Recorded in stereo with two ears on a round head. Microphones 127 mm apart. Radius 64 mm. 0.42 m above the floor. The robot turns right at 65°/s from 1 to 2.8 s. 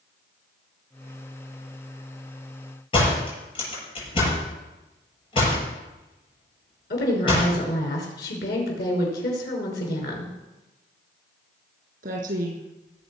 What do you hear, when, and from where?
2.9 s a door slam: 40° left (ahead or behind), 7 m
6.9 s a woman speaking: 75° left (ahead or behind), 6 m
12.0 s a woman speaking: 65° right (ahead or behind), 5.5 m